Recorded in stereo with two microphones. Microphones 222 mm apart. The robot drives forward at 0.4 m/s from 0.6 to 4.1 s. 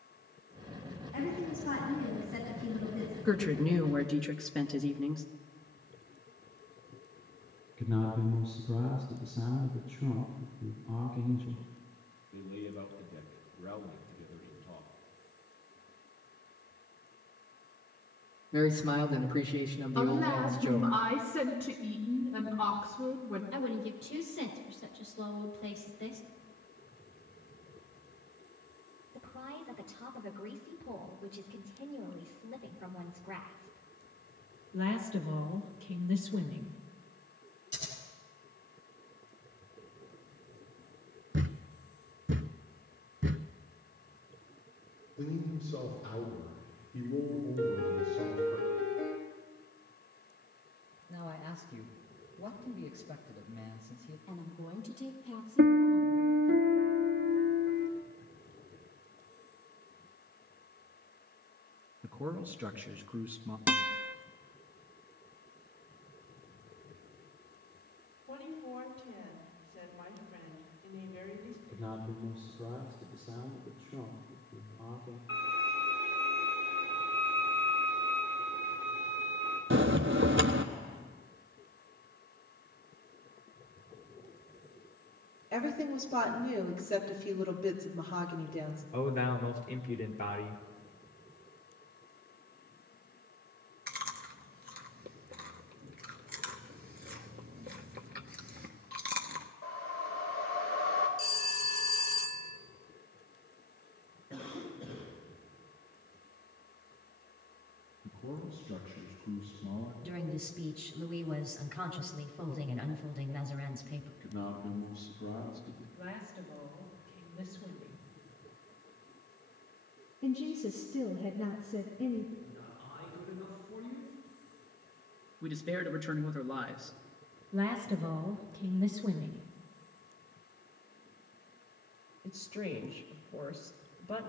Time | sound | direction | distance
1.1 | a woman speaking | 50° left (ahead or behind) | 9 m
3.2 | a woman speaking | 5° left (ahead or behind) | 1.5 m
7.8 | a man speaking | 10° left (ahead or behind) | 4 m
12.3 | a man speaking | 50° left (ahead or behind) | 3 m
18.5 | a man speaking | 20° left (ahead or behind) | 3 m
19.9 | a woman speaking | 10° left (ahead or behind) | 2 m
23.5 | a woman speaking | 60° left (ahead or behind) | 5 m
29.1 | a woman speaking | 60° left (ahead or behind) | 3.5 m
34.7 | a woman speaking | 70° left (ahead or behind) | 3.5 m
37.7 | scissors | 55° left (ahead or behind) | 6.5 m
41.3 | a thud | 65° right (ahead or behind) | 0.6 m
45.2 | a man speaking | 65° left (ahead or behind) | 5.5 m
47.6 | a piano | 75° left (ahead or behind) | 3.5 m
51.1 | a man speaking | 55° left (ahead or behind) | 4.5 m
54.3 | a woman speaking | 30° left (ahead or behind) | 3 m
55.6 | a piano | 55° right (ahead or behind) | 1.4 m
62.0 | a man speaking | 10° right (ahead or behind) | 1.2 m
63.7 | a guitar | 5° right (ahead or behind) | 0.7 m
68.3 | a woman speaking | 55° left (ahead or behind) | 5 m
71.7 | a man speaking | 25° left (ahead or behind) | 4 m
75.3 | a violin | 75° left (ahead or behind) | 8.5 m
79.7 | a bell | 60° right (ahead or behind) | 1.0 m
85.5 | a woman speaking | 45° left (ahead or behind) | 4.5 m
88.9 | a man speaking | 40° left (ahead or behind) | 3 m
93.9 | chewing | 45° right (ahead or behind) | 1.1 m
99.6 | a whoosh | 85° left | 4 m
101.2 | a phone ringing | 40° right (ahead or behind) | 1.1 m
104.3 | a cough | 25° left (ahead or behind) | 7.5 m
108.0 | a man speaking | 60° left (ahead or behind) | 4 m
110.0 | a woman speaking | 5° left (ahead or behind) | 3.5 m
114.2 | a man speaking | 80° left | 7 m
115.9 | a woman speaking | 40° left (ahead or behind) | 8 m
120.2 | a woman speaking | 35° left (ahead or behind) | 1.8 m
122.4 | a man speaking | 70° left (ahead or behind) | 8.5 m
125.4 | a man speaking | centre (ahead or behind) | 1.8 m
127.5 | a woman speaking | 15° right (ahead or behind) | 2 m
132.2 | a woman speaking | 30° left (ahead or behind) | 2.5 m